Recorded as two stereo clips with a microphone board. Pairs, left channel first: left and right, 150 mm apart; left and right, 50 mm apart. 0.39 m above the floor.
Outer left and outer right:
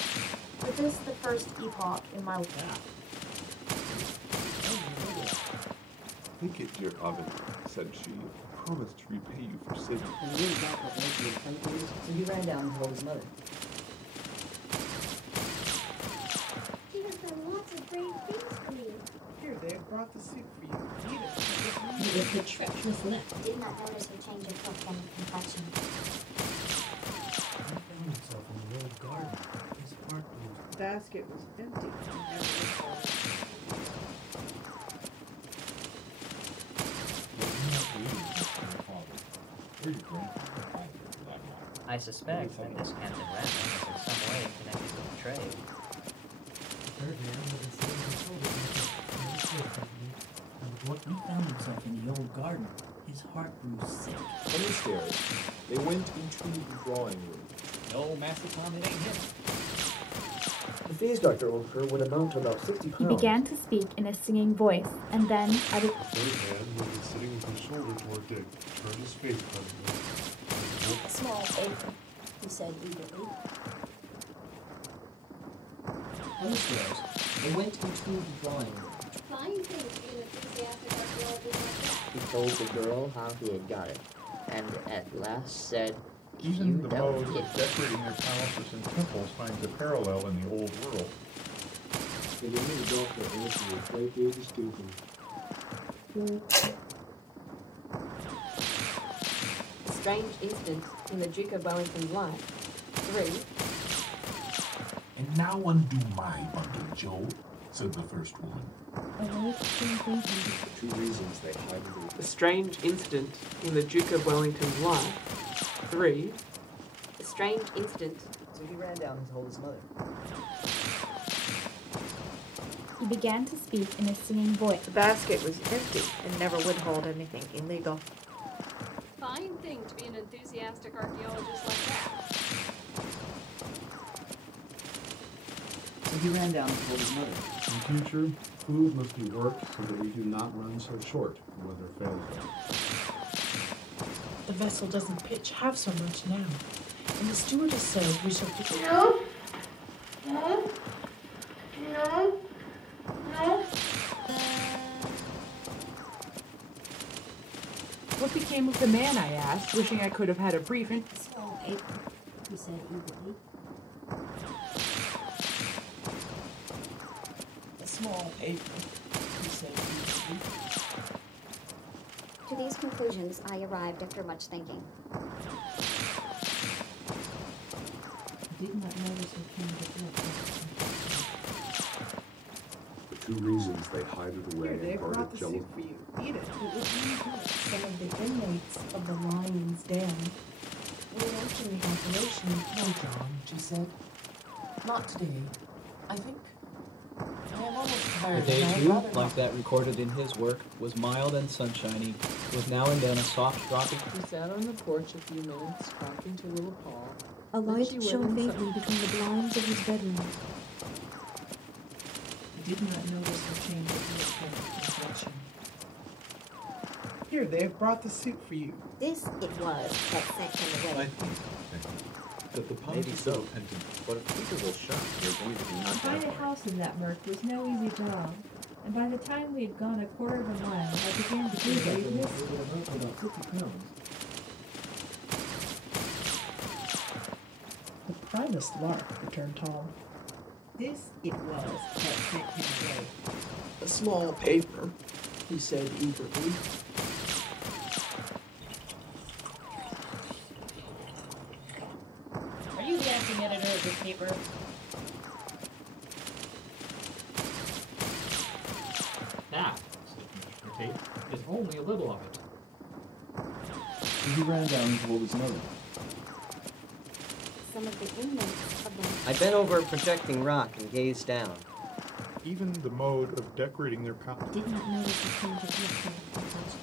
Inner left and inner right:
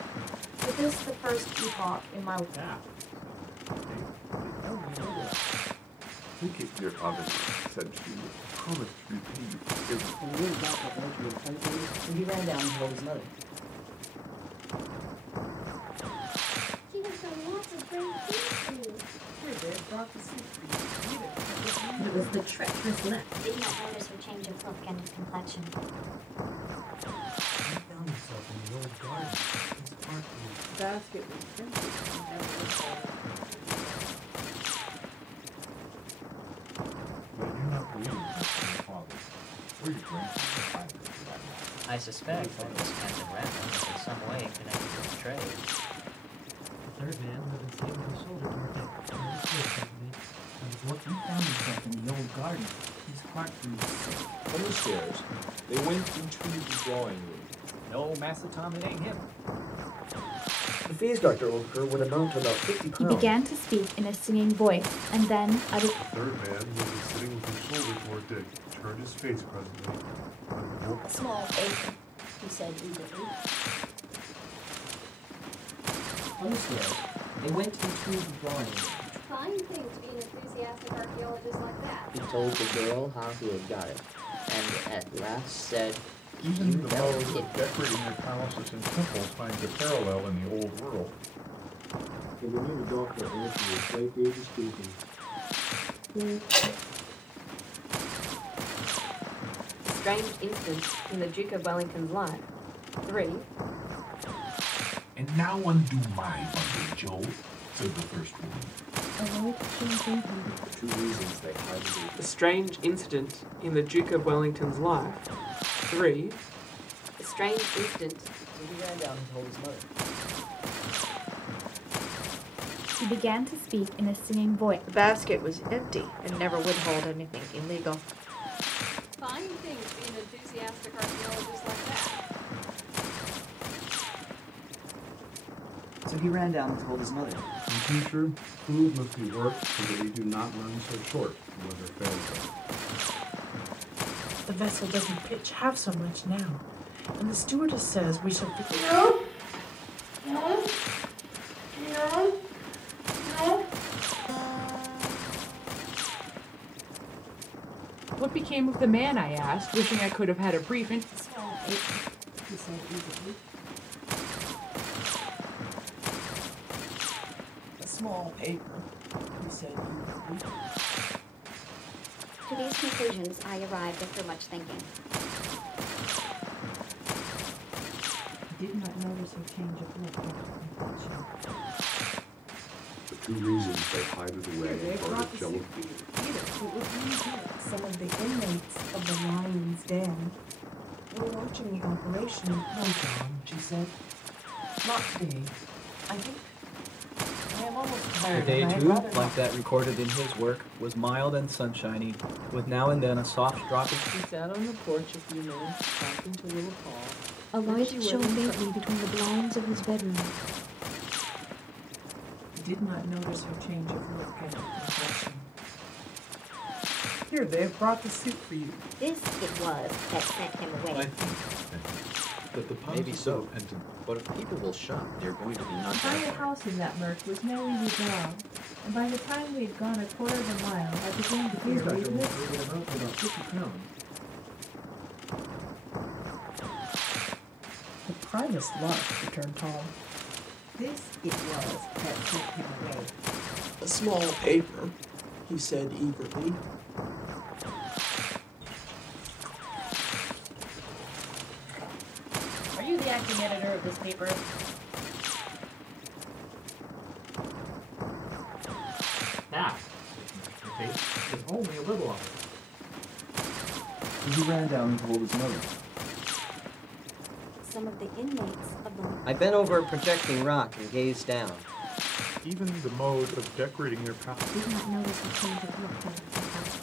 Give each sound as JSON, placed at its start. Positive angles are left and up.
{"t": 0.6, "sound": "a woman speaking", "side_deg": -10, "distance_m": 2.0}
{"t": 2.5, "sound": "a man speaking", "side_deg": -50, "distance_m": 2.0}
{"t": 6.4, "sound": "a man speaking", "side_deg": -45, "distance_m": 1.1}
{"t": 10.2, "sound": "a man speaking", "side_deg": -60, "distance_m": 2.5}
{"t": 12.0, "sound": "a man speaking", "side_deg": -35, "distance_m": 1.3}
{"t": 16.9, "sound": "a woman speaking", "side_deg": -70, "distance_m": 3.5}
{"t": 19.4, "sound": "a woman speaking", "side_deg": -60, "distance_m": 2.0}
{"t": 22.0, "sound": "a woman speaking", "side_deg": -45, "distance_m": 3.0}
{"t": 23.4, "sound": "a woman speaking", "side_deg": -25, "distance_m": 3.0}
{"t": 27.6, "sound": "a man speaking", "side_deg": -70, "distance_m": 4.0}
{"t": 30.7, "sound": "a woman speaking", "side_deg": -65, "distance_m": 4.0}
{"t": 37.4, "sound": "a man speaking", "side_deg": -55, "distance_m": 3.0}
{"t": 41.9, "sound": "a man speaking", "side_deg": -10, "distance_m": 1.5}
{"t": 46.9, "sound": "a man speaking", "side_deg": -20, "distance_m": 3.0}
{"t": 51.0, "sound": "a man speaking", "side_deg": -60, "distance_m": 3.0}
{"t": 54.5, "sound": "a man speaking", "side_deg": 15, "distance_m": 0.8}
{"t": 57.9, "sound": "a man speaking", "side_deg": -55, "distance_m": 2.5}
{"t": 60.9, "sound": "a man speaking", "side_deg": 20, "distance_m": 1.2}
{"t": 63.0, "sound": "a woman speaking", "side_deg": 10, "distance_m": 0.9}
{"t": 66.0, "sound": "a man speaking", "side_deg": -55, "distance_m": 2.5}
{"t": 71.0, "sound": "a woman speaking", "side_deg": -20, "distance_m": 1.5}
{"t": 76.4, "sound": "a man speaking", "side_deg": -40, "distance_m": 2.5}
{"t": 79.3, "sound": "a woman speaking", "side_deg": -65, "distance_m": 3.0}
{"t": 82.1, "sound": "a man speaking", "side_deg": 5, "distance_m": 1.0}
{"t": 86.4, "sound": "a man speaking", "side_deg": 10, "distance_m": 1.6}
{"t": 92.4, "sound": "a man speaking", "side_deg": -60, "distance_m": 4.0}
{"t": 96.5, "sound": "tape being pulled", "side_deg": 20, "distance_m": 0.6}
{"t": 99.8, "sound": "a woman speaking", "side_deg": 20, "distance_m": 1.4}
{"t": 105.2, "sound": "a man speaking", "side_deg": -30, "distance_m": 2.5}
{"t": 109.2, "sound": "a woman speaking", "side_deg": -50, "distance_m": 1.5}
{"t": 110.7, "sound": "a man speaking", "side_deg": -65, "distance_m": 4.0}
{"t": 112.2, "sound": "a woman speaking", "side_deg": 10, "distance_m": 1.4}
{"t": 117.2, "sound": "a woman speaking", "side_deg": 5, "distance_m": 1.4}
{"t": 118.5, "sound": "a man speaking", "side_deg": 25, "distance_m": 1.4}
{"t": 123.0, "sound": "a woman speaking", "side_deg": -35, "distance_m": 1.1}
{"t": 124.9, "sound": "a woman speaking", "side_deg": -15, "distance_m": 1.1}
{"t": 129.2, "sound": "a woman speaking", "side_deg": 0, "distance_m": 1.2}
{"t": 136.1, "sound": "a man speaking", "side_deg": -65, "distance_m": 2.5}
{"t": 137.7, "sound": "a man speaking", "side_deg": -40, "distance_m": 1.6}
{"t": 144.5, "sound": "a woman speaking", "side_deg": -40, "distance_m": 1.8}
{"t": 148.7, "sound": "a child speaking", "side_deg": 5, "distance_m": 0.7}
{"t": 154.3, "sound": "a guitar", "side_deg": -65, "distance_m": 4.5}
{"t": 158.2, "sound": "a woman speaking", "side_deg": -15, "distance_m": 0.8}
{"t": 161.1, "sound": "a woman speaking", "side_deg": -60, "distance_m": 3.0}
{"t": 167.8, "sound": "a woman speaking", "side_deg": -45, "distance_m": 1.7}
{"t": 172.5, "sound": "a woman speaking", "side_deg": 25, "distance_m": 0.9}
{"t": 178.5, "sound": "a woman speaking", "side_deg": -35, "distance_m": 1.9}
{"t": 183.1, "sound": "a man speaking", "side_deg": -30, "distance_m": 2.5}
{"t": 184.6, "sound": "a woman speaking", "side_deg": -55, "distance_m": 3.5}
{"t": 187.6, "sound": "a woman speaking", "side_deg": -40, "distance_m": 1.5}
{"t": 192.7, "sound": "a woman speaking", "side_deg": -30, "distance_m": 3.0}
{"t": 198.3, "sound": "a man speaking", "side_deg": -40, "distance_m": 1.0}
{"t": 204.1, "sound": "a woman speaking", "side_deg": 25, "distance_m": 0.8}
{"t": 207.5, "sound": "a woman speaking", "side_deg": -20, "distance_m": 0.8}
{"t": 212.6, "sound": "a woman speaking", "side_deg": -70, "distance_m": 4.0}
{"t": 217.3, "sound": "a woman speaking", "side_deg": -55, "distance_m": 1.8}
{"t": 219.0, "sound": "a woman speaking", "side_deg": 25, "distance_m": 1.1}
{"t": 220.9, "sound": "a man speaking", "side_deg": -25, "distance_m": 1.2}
{"t": 222.9, "sound": "a man speaking", "side_deg": -15, "distance_m": 0.9}
{"t": 225.9, "sound": "a woman speaking", "side_deg": -65, "distance_m": 2.0}
{"t": 231.5, "sound": "a man speaking", "side_deg": -70, "distance_m": 3.5}
{"t": 238.1, "sound": "a woman speaking", "side_deg": -55, "distance_m": 1.6}
{"t": 240.8, "sound": "a woman speaking", "side_deg": -75, "distance_m": 3.5}
{"t": 243.8, "sound": "a woman speaking", "side_deg": 10, "distance_m": 1.0}
{"t": 248.6, "sound": "chewing", "side_deg": -60, "distance_m": 2.0}
{"t": 252.8, "sound": "a woman speaking", "side_deg": -55, "distance_m": 1.8}
{"t": 259.5, "sound": "a man speaking", "side_deg": -45, "distance_m": 3.5}
{"t": 264.2, "sound": "a man speaking", "side_deg": -55, "distance_m": 1.7}
{"t": 267.6, "sound": "a woman speaking", "side_deg": 10, "distance_m": 1.0}
{"t": 269.3, "sound": "a man speaking", "side_deg": 5, "distance_m": 0.9}
{"t": 272.4, "sound": "a man speaking", "side_deg": -30, "distance_m": 0.9}
{"t": 274.4, "sound": "a woman speaking", "side_deg": -60, "distance_m": 3.5}